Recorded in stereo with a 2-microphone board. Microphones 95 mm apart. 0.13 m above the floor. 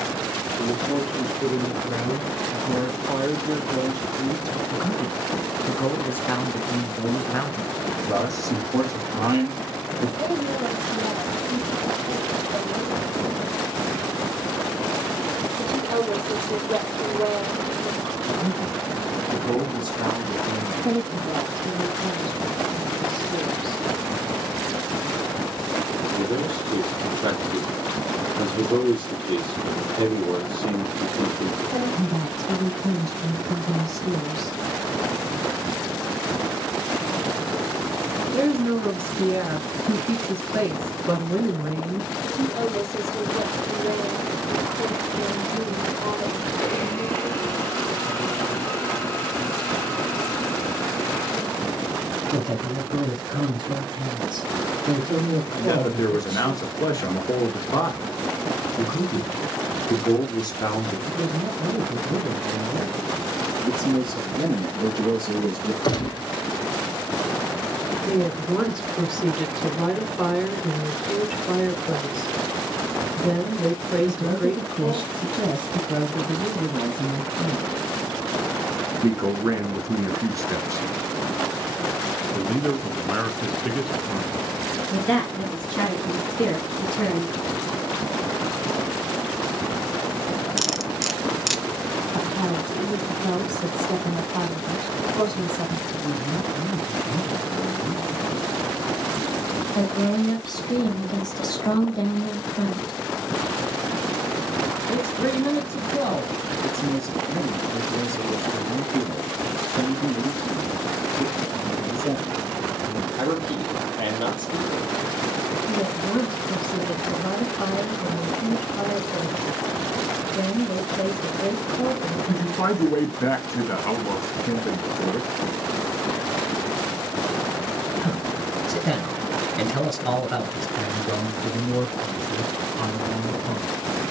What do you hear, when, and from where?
0.6 s a man speaking: centre (ahead or behind), 3 m; by 4.6 s 50° right (ahead or behind), 1.9 m
4.7 s a man speaking: 20° left (ahead or behind), 1.1 m
8.1 s a man speaking: 35° right (ahead or behind), 2.5 m
10.2 s a woman speaking: 60° right (ahead or behind), 3.5 m
15.6 s a woman speaking: 55° right (ahead or behind), 3.5 m
18.2 s a man speaking: 60° right (ahead or behind), 4 m
20.8 s a woman speaking: 60° right (ahead or behind), 2.5 m
26.1 s a man speaking: 60° right (ahead or behind), 3 m
31.7 s a woman speaking: 40° right (ahead or behind), 3.5 m
38.3 s a woman speaking: 25° right (ahead or behind), 1.3 m
42.2 s a woman speaking: 40° right (ahead or behind), 2.5 m
46.6 s a blender: 20° left (ahead or behind), 2.5 m
52.3 s a woman speaking: 55° right (ahead or behind), 2 m
55.5 s a man speaking: 45° left (ahead or behind), 1.5 m
58.8 s a man speaking: 50° left (ahead or behind), 1.5 m
61.1 s a man speaking: 60° right (ahead or behind), 2.5 m
63.6 s a man speaking: 60° right (ahead or behind), 2.5 m
65.8 s a gunshot: 50° left (ahead or behind), 1.2 m
68.1 s a woman speaking: 10° right (ahead or behind), 1.5 m
74.0 s a woman speaking: 60° right (ahead or behind), 3.5 m
79.0 s a man speaking: 35° right (ahead or behind), 1.3 m
82.3 s a man speaking: 10° right (ahead or behind), 1.0 m
84.9 s a woman speaking: 15° left (ahead or behind), 1.6 m
90.6 s cutlery clinking: centre (ahead or behind), 0.7 m
92.1 s a woman speaking: 50° right (ahead or behind), 4 m
95.9 s a man speaking: 40° right (ahead or behind), 3.5 m
99.8 s a woman speaking: 50° left (ahead or behind), 1.7 m
104.9 s a man speaking: 25° left (ahead or behind), 1.8 m
106.6 s a man speaking: 30° right (ahead or behind), 1.9 m
113.2 s a man speaking: 60° right (ahead or behind), 4 m
115.7 s a woman speaking: 20° left (ahead or behind), 1.7 m
122.3 s a man speaking: 35° left (ahead or behind), 1.3 m
128.0 s a man speaking: centre (ahead or behind), 1.5 m
130.8 s a man speaking: 15° left (ahead or behind), 2.5 m